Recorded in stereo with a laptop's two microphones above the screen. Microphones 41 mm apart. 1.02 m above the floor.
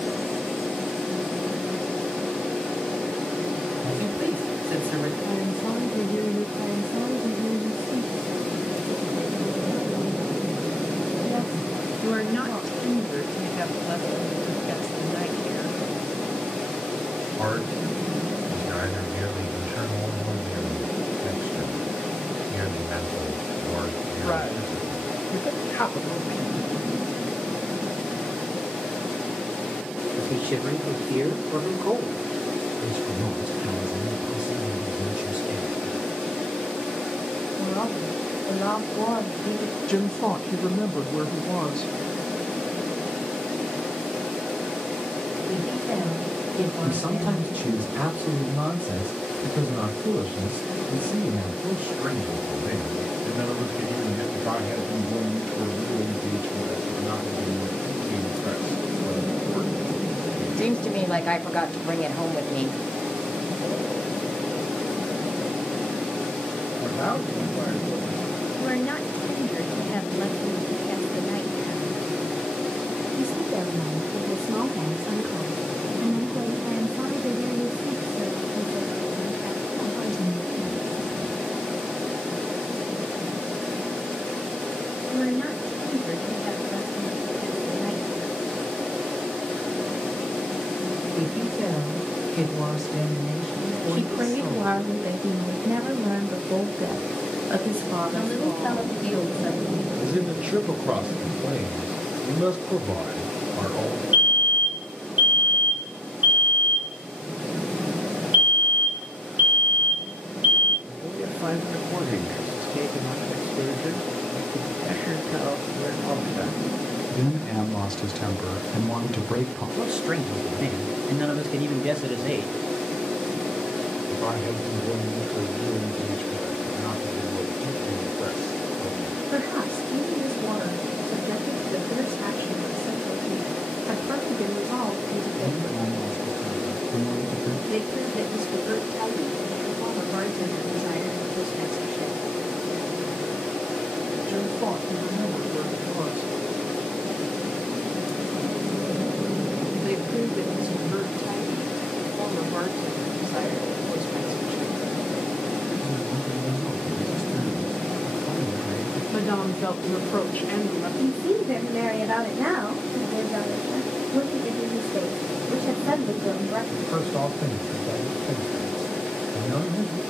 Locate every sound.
3.8 s a man speaking: 55° right (ahead or behind), 3.5 m
5.2 s a woman speaking: 70° left (ahead or behind), 0.8 m
6.6 s a woman speaking: 75° right (ahead or behind), 1.0 m
12.0 s a woman speaking: 10° left (ahead or behind), 1.0 m
17.4 s a man speaking: 50° right (ahead or behind), 3.5 m
24.2 s a man speaking: 60° left (ahead or behind), 0.9 m
30.2 s a man speaking: 50° right (ahead or behind), 3 m
32.8 s a man speaking: 35° right (ahead or behind), 2 m
37.6 s a woman speaking: 65° left (ahead or behind), 1.1 m
39.9 s a woman speaking: 20° left (ahead or behind), 0.7 m
45.5 s a woman speaking: 30° right (ahead or behind), 2.5 m
46.8 s a man speaking: 45° right (ahead or behind), 3.5 m
51.6 s a man speaking: 45° right (ahead or behind), 3.5 m
54.3 s a man speaking: 60° right (ahead or behind), 3 m
60.6 s a woman speaking: 25° left (ahead or behind), 1.1 m
66.8 s a man speaking: 55° left (ahead or behind), 1.4 m
68.6 s a woman speaking: 40° left (ahead or behind), 0.6 m
73.2 s a woman speaking: 30° right (ahead or behind), 0.8 m
76.6 s a woman speaking: 30° right (ahead or behind), 0.6 m
79.8 s a woman speaking: 15° right (ahead or behind), 3 m
85.1 s a woman speaking: centre (ahead or behind), 2 m
91.2 s a woman speaking: 10° right (ahead or behind), 3 m
93.9 s a woman speaking: 60° right (ahead or behind), 1.6 m
98.1 s a woman speaking: 20° left (ahead or behind), 1.7 m
100.0 s a man speaking: 30° right (ahead or behind), 0.9 m
104.1 s a fire alarm: 50° right (ahead or behind), 2.5 m
110.9 s a man speaking: 40° right (ahead or behind), 1.3 m
117.1 s a man speaking: 15° left (ahead or behind), 0.7 m
119.8 s a man speaking: 25° right (ahead or behind), 0.7 m
124.1 s a man speaking: 15° left (ahead or behind), 1.4 m
129.3 s a woman speaking: 75° right (ahead or behind), 1.1 m
135.4 s a man speaking: 65° left (ahead or behind), 1.4 m
137.7 s a woman speaking: 25° right (ahead or behind), 3 m
144.3 s a woman speaking: 50° right (ahead or behind), 1.3 m
149.8 s a woman speaking: 35° right (ahead or behind), 1.0 m
155.7 s a man speaking: centre (ahead or behind), 1.7 m
159.1 s a woman speaking: 40° left (ahead or behind), 0.7 m
161.0 s a woman speaking: 55° right (ahead or behind), 1.1 m
166.7 s a man speaking: 5° left (ahead or behind), 2 m